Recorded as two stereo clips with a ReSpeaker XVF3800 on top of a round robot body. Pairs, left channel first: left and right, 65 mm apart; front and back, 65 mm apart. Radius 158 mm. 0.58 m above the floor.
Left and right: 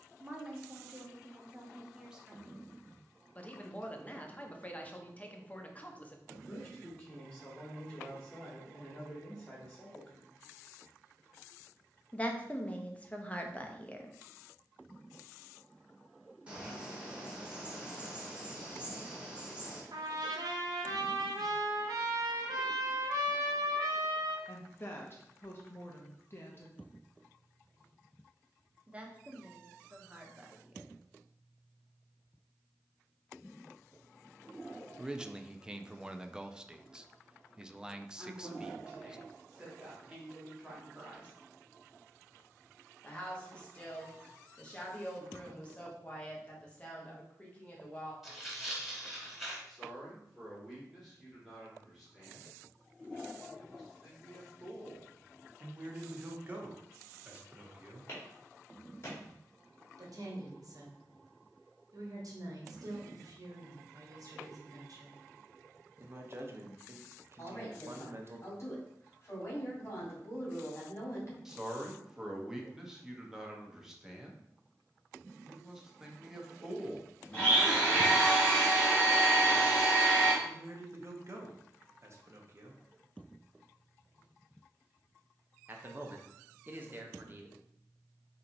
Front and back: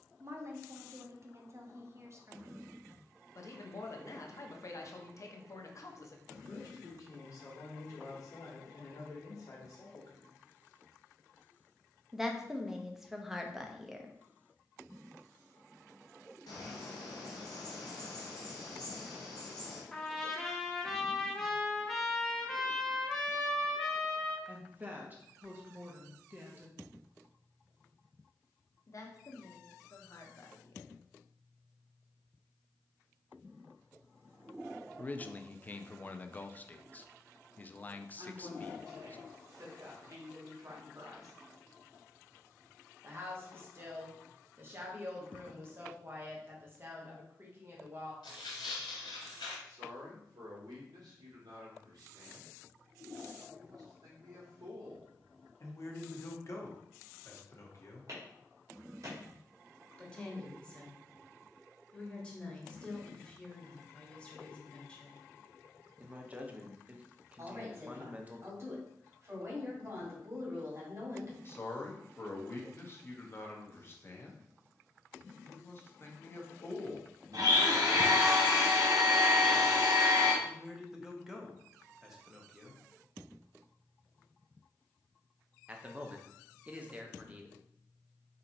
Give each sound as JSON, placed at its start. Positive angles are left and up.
{"t": 0.2, "sound": "a woman speaking", "azimuth_deg": -165, "distance_m": 1.2}
{"t": 3.4, "sound": "a man speaking", "azimuth_deg": 25, "distance_m": 0.9}
{"t": 6.3, "sound": "a man speaking", "azimuth_deg": 25, "distance_m": 1.5}
{"t": 12.1, "sound": "a woman speaking", "azimuth_deg": 105, "distance_m": 0.9}
{"t": 16.5, "sound": "a bird", "azimuth_deg": -15, "distance_m": 1.1}
{"t": 19.9, "sound": "a trumpet", "azimuth_deg": -85, "distance_m": 1.0}
{"t": 24.5, "sound": "a woman speaking", "azimuth_deg": 130, "distance_m": 0.8}
{"t": 28.9, "sound": "a woman speaking", "azimuth_deg": -20, "distance_m": 1.1}
{"t": 35.0, "sound": "a man speaking", "azimuth_deg": -25, "distance_m": 0.6}
{"t": 38.2, "sound": "a woman speaking", "azimuth_deg": -160, "distance_m": 1.8}
{"t": 43.0, "sound": "a woman speaking", "azimuth_deg": 150, "distance_m": 1.2}
{"t": 48.2, "sound": "tearing paper", "azimuth_deg": 0, "distance_m": 1.3}
{"t": 49.7, "sound": "a man speaking", "azimuth_deg": -175, "distance_m": 2.0}
{"t": 55.6, "sound": "a man speaking", "azimuth_deg": -30, "distance_m": 1.3}
{"t": 58.1, "sound": "a clap", "azimuth_deg": 145, "distance_m": 1.8}
{"t": 60.0, "sound": "a woman speaking", "azimuth_deg": -75, "distance_m": 1.6}
{"t": 66.0, "sound": "a man speaking", "azimuth_deg": -120, "distance_m": 0.9}
{"t": 67.4, "sound": "a woman speaking", "azimuth_deg": 140, "distance_m": 2.5}
{"t": 71.5, "sound": "a man speaking", "azimuth_deg": -15, "distance_m": 1.2}
{"t": 77.3, "sound": "a blender", "azimuth_deg": 165, "distance_m": 2.5}
{"t": 80.4, "sound": "a man speaking", "azimuth_deg": -100, "distance_m": 1.1}
{"t": 85.7, "sound": "a man speaking", "azimuth_deg": -120, "distance_m": 1.0}